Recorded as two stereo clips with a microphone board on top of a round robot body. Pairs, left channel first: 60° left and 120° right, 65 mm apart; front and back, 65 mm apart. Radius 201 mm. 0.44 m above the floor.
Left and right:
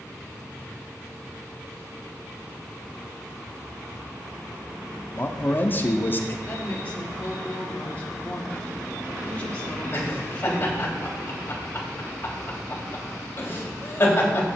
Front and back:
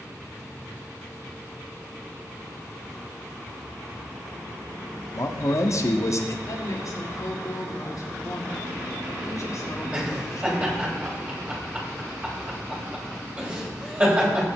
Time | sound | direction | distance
5.1 | a man speaking | 10° left | 1.4 m
6.5 | a woman speaking | 5° right | 2 m
9.9 | laughter | 115° left | 3.5 m